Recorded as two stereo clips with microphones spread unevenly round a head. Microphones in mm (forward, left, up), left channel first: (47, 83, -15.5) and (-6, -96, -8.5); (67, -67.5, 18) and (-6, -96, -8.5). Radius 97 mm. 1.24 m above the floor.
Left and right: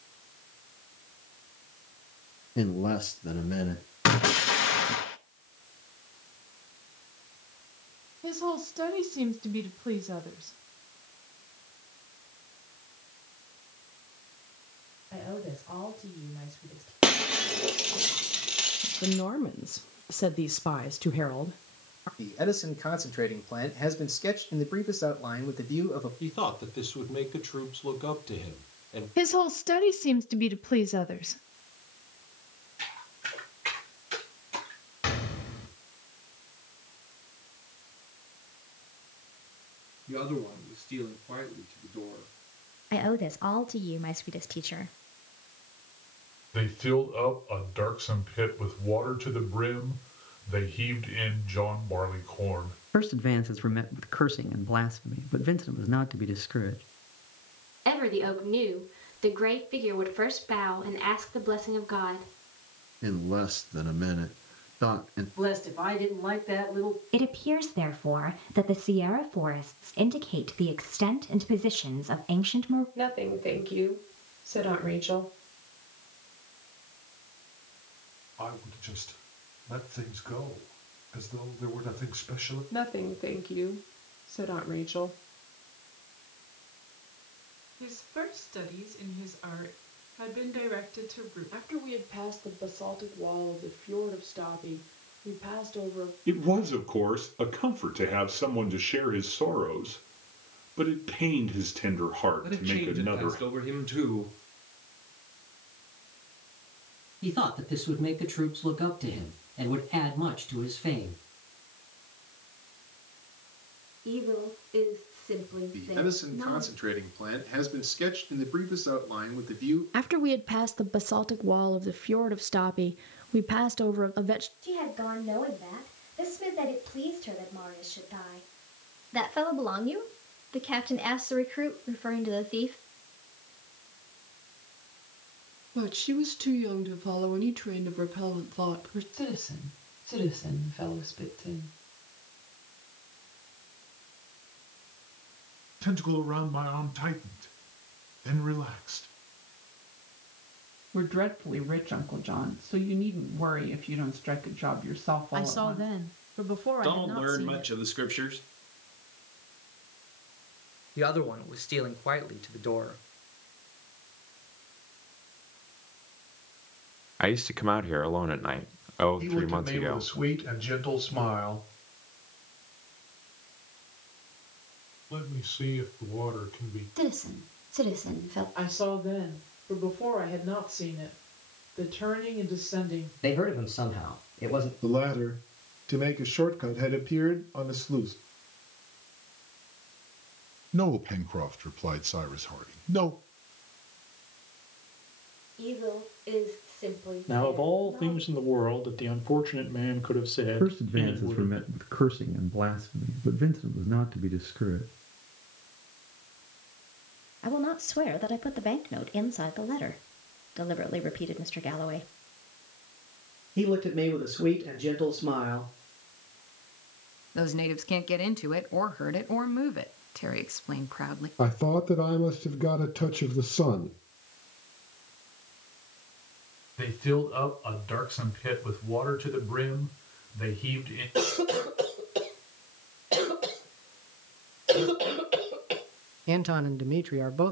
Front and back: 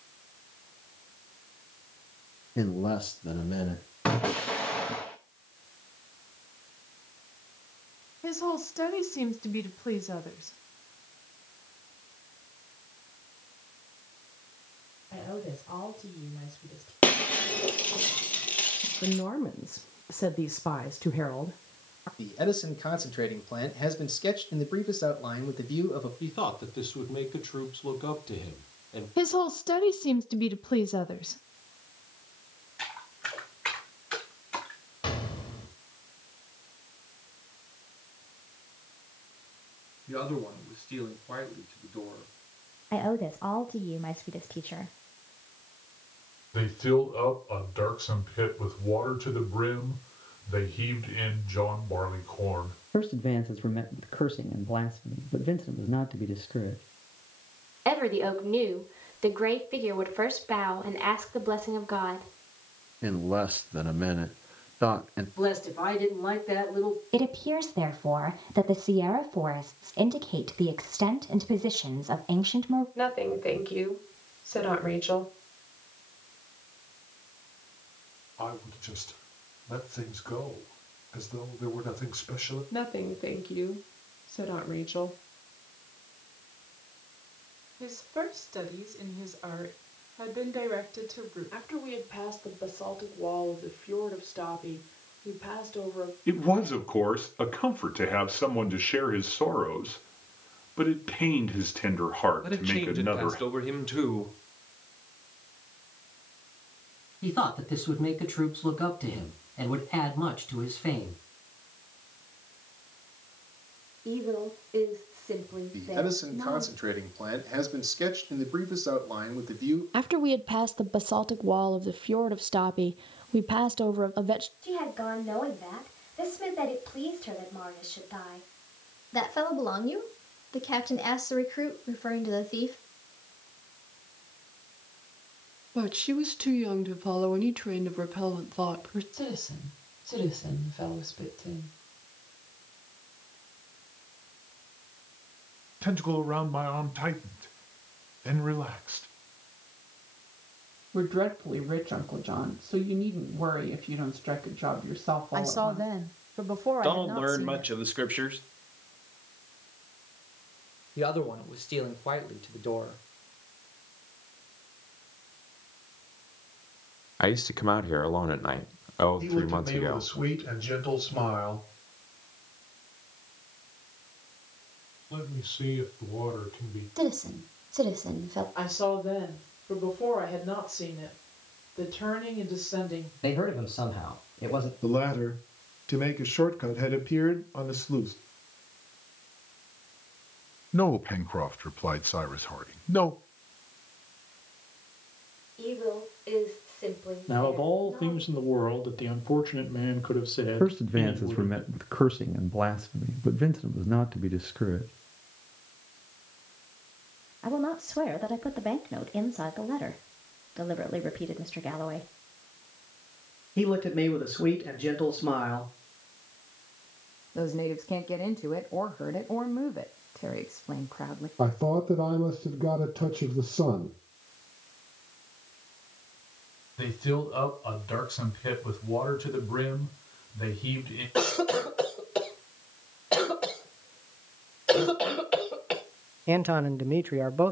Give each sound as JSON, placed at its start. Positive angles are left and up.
{"t": 2.6, "sound": "a man speaking", "azimuth_deg": 90, "distance_m": 0.5}
{"t": 4.0, "sound": "an explosion", "azimuth_deg": 95, "distance_m": 0.7}
{"t": 8.2, "sound": "a woman speaking", "azimuth_deg": -35, "distance_m": 1.7}
{"t": 15.1, "sound": "a woman speaking", "azimuth_deg": -20, "distance_m": 7.0}
{"t": 17.0, "sound": "breaking glass", "azimuth_deg": -25, "distance_m": 1.9}
{"t": 19.0, "sound": "a woman speaking", "azimuth_deg": 100, "distance_m": 0.5}
{"t": 22.2, "sound": "a man speaking", "azimuth_deg": 0, "distance_m": 1.2}
{"t": 26.2, "sound": "a man speaking", "azimuth_deg": 15, "distance_m": 1.6}
{"t": 29.2, "sound": "a woman speaking", "azimuth_deg": 25, "distance_m": 0.7}
{"t": 32.8, "sound": "footsteps", "azimuth_deg": -55, "distance_m": 6.0}
{"t": 35.0, "sound": "a gunshot", "azimuth_deg": 40, "distance_m": 1.3}
{"t": 40.1, "sound": "a man speaking", "azimuth_deg": -45, "distance_m": 8.0}
{"t": 42.9, "sound": "a woman speaking", "azimuth_deg": 110, "distance_m": 0.7}
{"t": 46.5, "sound": "a man speaking", "azimuth_deg": -15, "distance_m": 5.5}
{"t": 52.9, "sound": "a man speaking", "azimuth_deg": 80, "distance_m": 0.8}
{"t": 57.9, "sound": "a woman speaking", "azimuth_deg": -95, "distance_m": 4.0}
{"t": 63.0, "sound": "a man speaking", "azimuth_deg": -105, "distance_m": 0.8}
{"t": 65.4, "sound": "a woman speaking", "azimuth_deg": -30, "distance_m": 7.0}
{"t": 67.1, "sound": "a woman speaking", "azimuth_deg": -135, "distance_m": 1.3}
{"t": 73.0, "sound": "a woman speaking", "azimuth_deg": -50, "distance_m": 6.0}
{"t": 78.4, "sound": "a man speaking", "azimuth_deg": -25, "distance_m": 7.0}
{"t": 82.7, "sound": "a woman speaking", "azimuth_deg": 5, "distance_m": 1.7}
{"t": 87.8, "sound": "a woman speaking", "azimuth_deg": -115, "distance_m": 3.5}
{"t": 91.5, "sound": "a woman speaking", "azimuth_deg": -40, "distance_m": 5.0}
{"t": 96.3, "sound": "a man speaking", "azimuth_deg": -50, "distance_m": 2.5}
{"t": 102.4, "sound": "a man speaking", "azimuth_deg": -65, "distance_m": 2.0}
{"t": 107.2, "sound": "a man speaking", "azimuth_deg": -45, "distance_m": 7.5}
{"t": 114.0, "sound": "a woman speaking", "azimuth_deg": -105, "distance_m": 3.0}
{"t": 115.7, "sound": "a man speaking", "azimuth_deg": -125, "distance_m": 2.0}
{"t": 119.9, "sound": "a woman speaking", "azimuth_deg": -145, "distance_m": 0.5}
{"t": 124.6, "sound": "a woman speaking", "azimuth_deg": -45, "distance_m": 7.5}
{"t": 129.1, "sound": "a woman speaking", "azimuth_deg": -25, "distance_m": 2.0}
{"t": 135.8, "sound": "a woman speaking", "azimuth_deg": -80, "distance_m": 1.8}
{"t": 139.1, "sound": "a woman speaking", "azimuth_deg": -5, "distance_m": 5.0}
{"t": 145.8, "sound": "a man speaking", "azimuth_deg": -100, "distance_m": 1.5}
{"t": 150.9, "sound": "a woman speaking", "azimuth_deg": -160, "distance_m": 1.6}
{"t": 155.3, "sound": "a woman speaking", "azimuth_deg": -130, "distance_m": 1.0}
{"t": 156.8, "sound": "a man speaking", "azimuth_deg": -95, "distance_m": 1.8}
{"t": 161.0, "sound": "a man speaking", "azimuth_deg": 40, "distance_m": 1.2}
{"t": 167.2, "sound": "a man speaking", "azimuth_deg": -20, "distance_m": 0.8}
{"t": 169.2, "sound": "a man speaking", "azimuth_deg": -10, "distance_m": 6.5}
{"t": 175.1, "sound": "a man speaking", "azimuth_deg": 0, "distance_m": 3.5}
{"t": 177.0, "sound": "a woman speaking", "azimuth_deg": -130, "distance_m": 2.5}
{"t": 178.6, "sound": "a woman speaking", "azimuth_deg": -25, "distance_m": 4.5}
{"t": 183.2, "sound": "a man speaking", "azimuth_deg": 15, "distance_m": 2.0}
{"t": 184.8, "sound": "a man speaking", "azimuth_deg": -35, "distance_m": 1.6}
{"t": 190.7, "sound": "a man speaking", "azimuth_deg": -55, "distance_m": 0.7}
{"t": 195.6, "sound": "a woman speaking", "azimuth_deg": -50, "distance_m": 6.0}
{"t": 197.3, "sound": "a man speaking", "azimuth_deg": 10, "distance_m": 1.7}
{"t": 200.6, "sound": "a man speaking", "azimuth_deg": -95, "distance_m": 0.9}
{"t": 207.4, "sound": "a woman speaking", "azimuth_deg": 125, "distance_m": 1.1}
{"t": 213.6, "sound": "a man speaking", "azimuth_deg": -50, "distance_m": 2.0}
{"t": 217.3, "sound": "a woman speaking", "azimuth_deg": 100, "distance_m": 0.7}
{"t": 221.4, "sound": "a man speaking", "azimuth_deg": 140, "distance_m": 0.7}
{"t": 226.8, "sound": "a man speaking", "azimuth_deg": -5, "distance_m": 5.5}
{"t": 231.2, "sound": "a cough", "azimuth_deg": -55, "distance_m": 4.0}
{"t": 236.3, "sound": "a man speaking", "azimuth_deg": -95, "distance_m": 0.6}